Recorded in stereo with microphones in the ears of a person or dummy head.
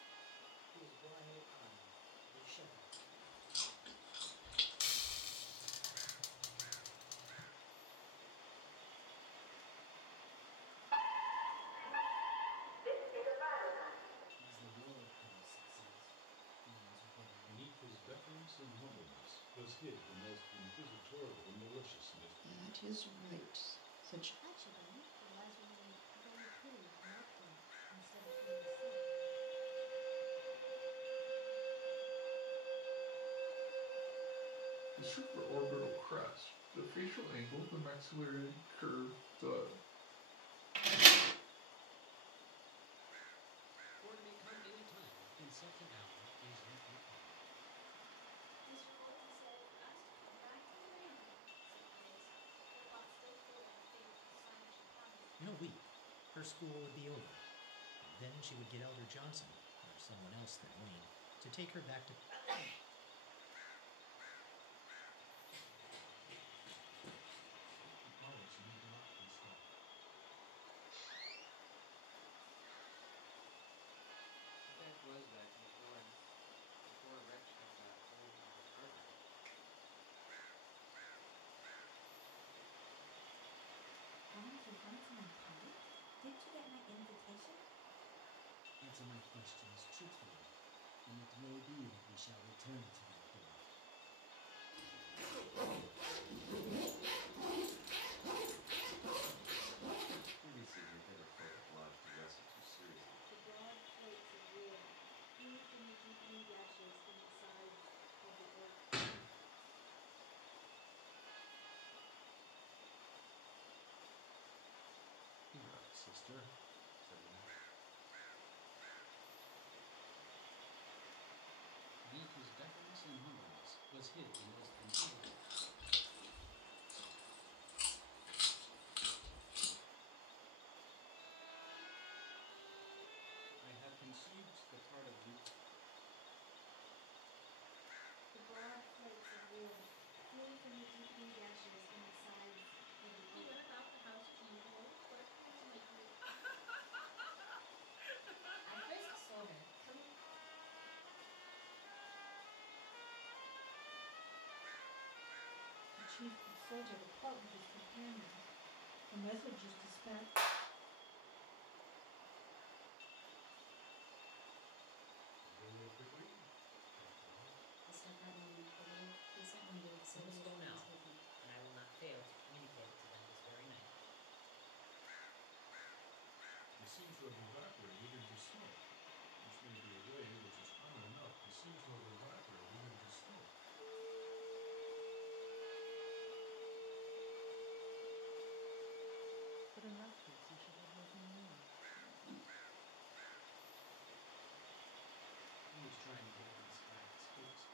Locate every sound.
0.7 s a man speaking: 15° right (ahead or behind), 1.3 m
2.9 s chewing: centre (ahead or behind), 0.9 m
4.8 s frying: 25° left (ahead or behind), 0.6 m
10.9 s a fire alarm: 35° right (ahead or behind), 1.7 m
14.4 s a man speaking: 70° right (ahead or behind), 1.1 m
17.5 s a man speaking: 10° right (ahead or behind), 1.6 m
22.4 s a woman speaking: 50° right (ahead or behind), 0.8 m
24.4 s a woman speaking: 45° right (ahead or behind), 0.7 m
28.2 s a flute: 80° right, 2.5 m
35.0 s a man speaking: 20° right (ahead or behind), 1.7 m
40.8 s a door slam: 40° right (ahead or behind), 0.6 m
44.0 s a man speaking: 5° left (ahead or behind), 0.6 m
48.6 s a woman speaking: 85° right, 2.5 m
55.4 s a man speaking: 60° left (ahead or behind), 0.6 m
62.3 s a sneeze: 35° right (ahead or behind), 0.6 m
65.5 s running footsteps: 40° right (ahead or behind), 1.4 m; by 67.9 s 15° left (ahead or behind), 1.3 m
68.0 s a man speaking: 65° right (ahead or behind), 1.5 m
70.9 s a squeak: 65° right (ahead or behind), 2 m
74.7 s a man speaking: 45° left (ahead or behind), 0.8 m
79.5 s a finger snap: 60° right (ahead or behind), 2.0 m
84.3 s a woman speaking: 50° right (ahead or behind), 1.6 m
88.8 s a man speaking: 20° right (ahead or behind), 0.6 m
94.7 s a zipper: 60° right (ahead or behind), 1.2 m
100.4 s a man speaking: 60° right (ahead or behind), 1.8 m
103.3 s a woman speaking: 65° right (ahead or behind), 2 m
108.9 s a gunshot: 5° right (ahead or behind), 0.7 m
115.5 s a man speaking: 5° right (ahead or behind), 0.7 m
122.0 s a man speaking: 55° right (ahead or behind), 0.8 m
124.3 s chewing: 30° left (ahead or behind), 0.7 m
131.1 s a violin: 85° right, 2 m
133.6 s a man speaking: 50° right (ahead or behind), 1.0 m
135.4 s tearing paper: 20° left (ahead or behind), 0.5 m
138.3 s a woman speaking: 40° right (ahead or behind), 2 m
143.3 s a woman speaking: 60° right (ahead or behind), 0.9 m
146.2 s laughter: 10° right (ahead or behind), 1.6 m
148.7 s a woman speaking: 75° right (ahead or behind), 1.8 m
150.2 s a trumpet: 60° right (ahead or behind), 1.7 m
156.0 s a woman speaking: 80° right, 2 m
160.4 s a clap: 50° right (ahead or behind), 1.2 m
165.4 s a man speaking: 65° right (ahead or behind), 2 m
167.9 s a woman speaking: 40° left (ahead or behind), 0.9 m
170.1 s a man speaking: 45° left (ahead or behind), 1.0 m
176.8 s a man speaking: 70° right (ahead or behind), 1.5 m
181.4 s a man speaking: 75° right (ahead or behind), 2 m
183.8 s a flute: 30° left (ahead or behind), 0.6 m
189.8 s a woman speaking: 10° right (ahead or behind), 0.7 m
192.0 s a whoosh: 80° right, 2 m
195.7 s a man speaking: 40° left (ahead or behind), 0.9 m